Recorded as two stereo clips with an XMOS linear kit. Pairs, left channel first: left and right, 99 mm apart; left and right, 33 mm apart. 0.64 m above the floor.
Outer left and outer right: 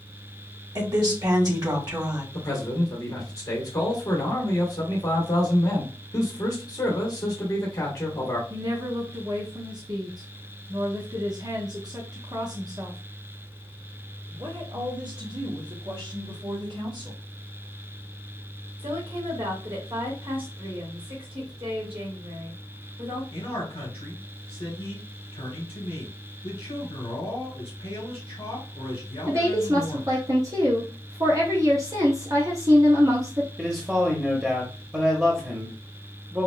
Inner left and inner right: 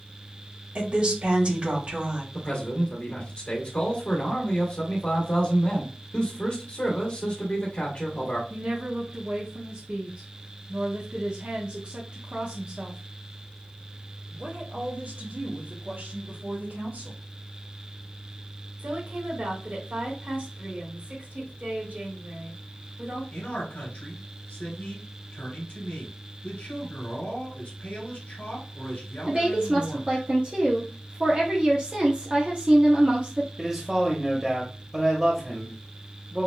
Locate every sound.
0.8 s a woman speaking: 40° right (ahead or behind), 1.4 m
2.3 s a man speaking: 40° left (ahead or behind), 1.7 m
8.5 s a woman speaking: 40° right (ahead or behind), 0.9 m
14.3 s a woman speaking: 50° right (ahead or behind), 2.5 m
18.8 s a woman speaking: 65° right (ahead or behind), 2.5 m
23.3 s a man speaking: 70° left (ahead or behind), 1.7 m
29.3 s a woman speaking: 35° right (ahead or behind), 0.8 m
33.6 s a man speaking: 20° right (ahead or behind), 0.9 m